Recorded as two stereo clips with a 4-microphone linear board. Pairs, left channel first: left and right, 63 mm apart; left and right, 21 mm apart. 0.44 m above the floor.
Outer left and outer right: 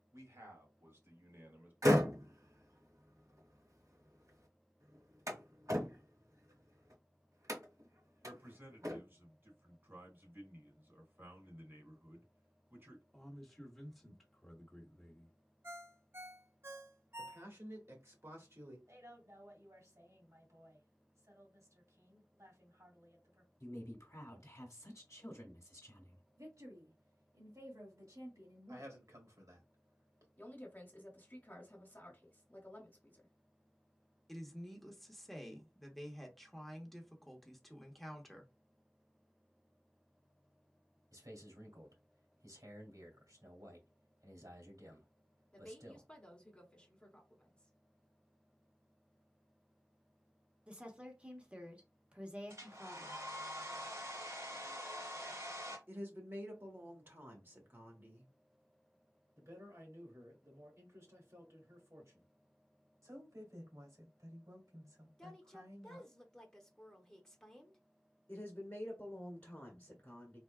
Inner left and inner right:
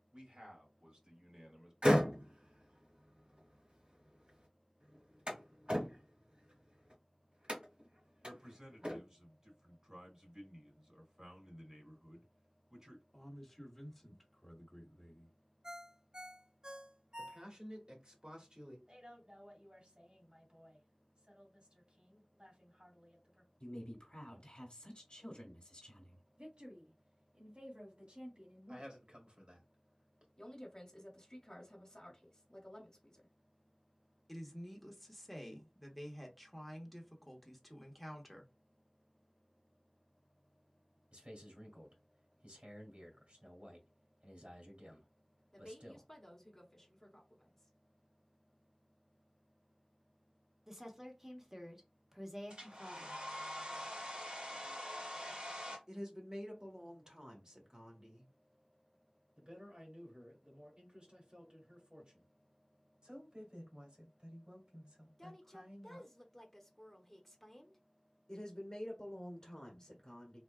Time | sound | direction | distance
0.1 | a man speaking | 60° right (ahead or behind) | 2.5 m
1.8 | a door slam | 60° right (ahead or behind) | 1.4 m
8.2 | a man speaking | 35° right (ahead or behind) | 1.9 m
13.1 | a man speaking | centre (ahead or behind) | 1.4 m
15.6 | a ringtone | 40° right (ahead or behind) | 0.5 m
17.2 | a man speaking | 45° right (ahead or behind) | 1.5 m
18.9 | a woman speaking | 55° right (ahead or behind) | 2.5 m
23.6 | a woman speaking | 45° left (ahead or behind) | 1.2 m
26.4 | a woman speaking | 60° right (ahead or behind) | 1.9 m
28.7 | a man speaking | 60° right (ahead or behind) | 1.7 m
30.4 | a woman speaking | 30° left (ahead or behind) | 1.6 m
34.3 | a woman speaking | centre (ahead or behind) | 0.9 m
41.1 | a man speaking | 70° right (ahead or behind) | 2 m
45.5 | a woman speaking | 15° left (ahead or behind) | 1.3 m
50.7 | a woman speaking | 20° right (ahead or behind) | 0.9 m
52.5 | a hair dryer | 60° right (ahead or behind) | 1.7 m
55.9 | a woman speaking | 35° right (ahead or behind) | 1.3 m
59.4 | a man speaking | 55° right (ahead or behind) | 1.7 m
63.0 | a woman speaking | 60° right (ahead or behind) | 2.5 m
65.2 | a woman speaking | 10° left (ahead or behind) | 0.7 m
68.3 | a woman speaking | 25° left (ahead or behind) | 1.5 m